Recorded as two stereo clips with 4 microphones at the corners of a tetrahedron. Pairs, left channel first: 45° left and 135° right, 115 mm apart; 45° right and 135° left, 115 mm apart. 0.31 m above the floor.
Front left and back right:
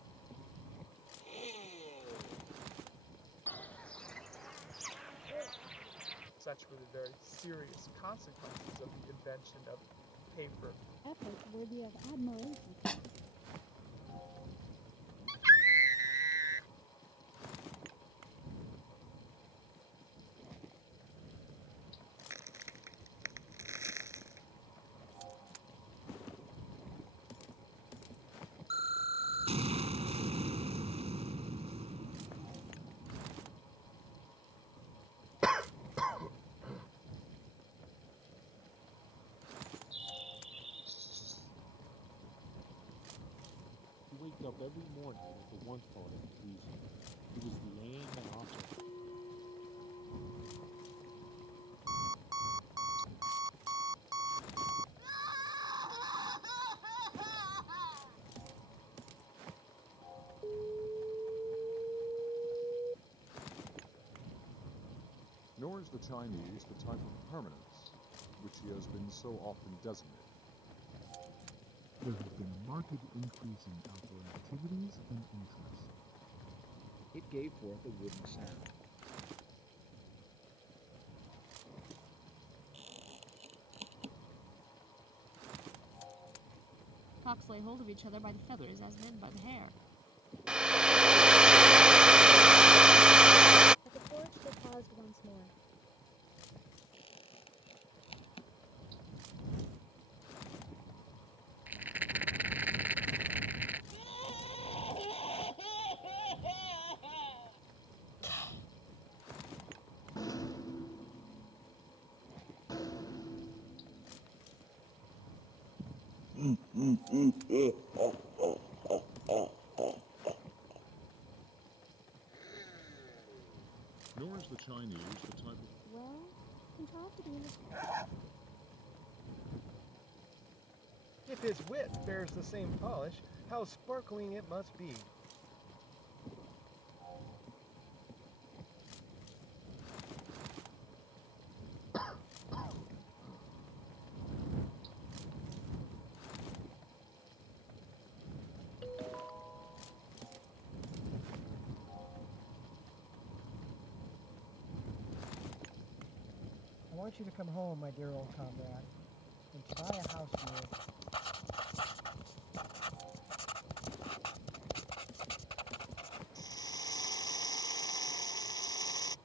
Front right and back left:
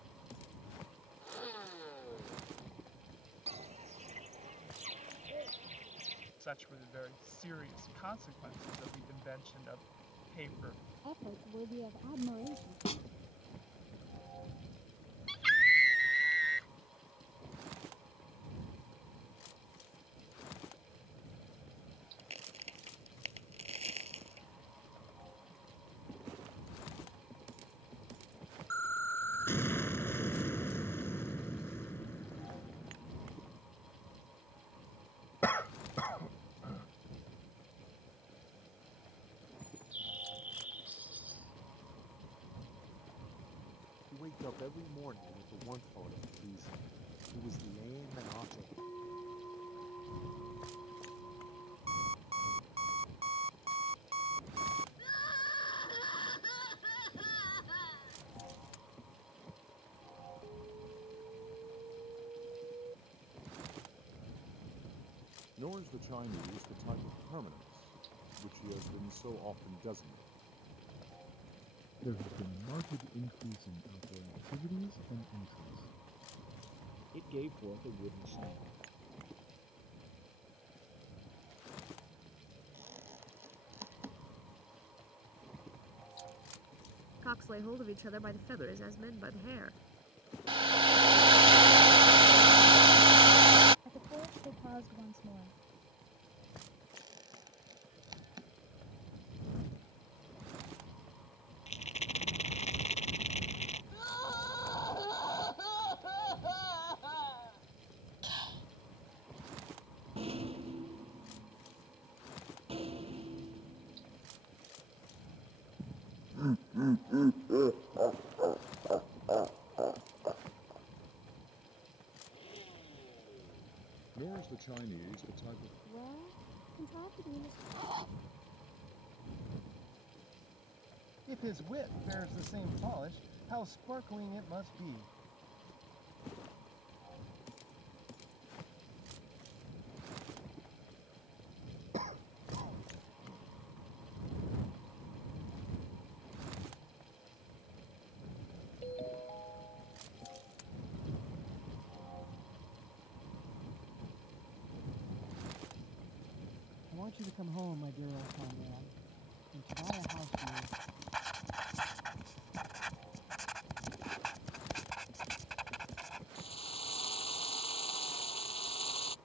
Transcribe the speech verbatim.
Such were the very serious consequences of the invention of paper. Epic, worthy of admiration. He waked up every morning with the one thought of pleasing. He was the aim and object. Nor is the Chinese the type of permanence which he has been so often designated. There has been a marked increase in outdoor activities and interests. It gave forth a wooden sound. Cocks lay hold of each other by the feathers as men by the hair. At the porch they paused once more. Nor is the Chinese the type of... Well, contrived to be in this... If his wit bears the same polish, how sparkling it must be. I want you to come home, my dear old comrade, and to buy a house near.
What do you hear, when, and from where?
1.2 s a blender: 30° left
3.5 s footsteps: 115° left; by 6.3 s 140° left
6.4 s a woman speaking: 30° left
11.0 s a woman speaking: 95° left
12.8 s a snare drum: 35° right
15.3 s a scream: 130° right
22.2 s a crack: 160° left
28.7 s an explosion: 115° right
35.4 s a cough: 65° right
39.6 s a bird: 150° right
44.1 s a man speaking: 15° left
48.8 s a bell: 15° left
51.9 s an alarm clock: 165° left
55.0 s crying: 85° right
60.4 s an alarm: 170° left
65.6 s a man speaking: 100° left
72.0 s a man speaking: 85° right
77.1 s a man speaking: 125° left
82.7 s a squeak: 155° right
87.2 s a woman speaking: 160° right
90.5 s a hair dryer: 145° left
93.8 s a woman speaking: 90° left
96.9 s a squeak: 80° left
101.7 s a rattle: 60° right
103.9 s crying: 15° left
108.2 s whispering: 105° left
110.2 s a rattle: 100° left
115.8 s laughter: 160° right
122.3 s a blender: 10° right
124.2 s a man speaking: 95° right
125.8 s a woman speaking: straight ahead
127.7 s a zipper: 160° left
131.3 s a man speaking: 130° left
141.9 s a cough: 125° left
148.8 s a ringtone: 40° right
156.9 s a man speaking: 135° left
159.7 s writing: 45° left
166.3 s a drill: 10° right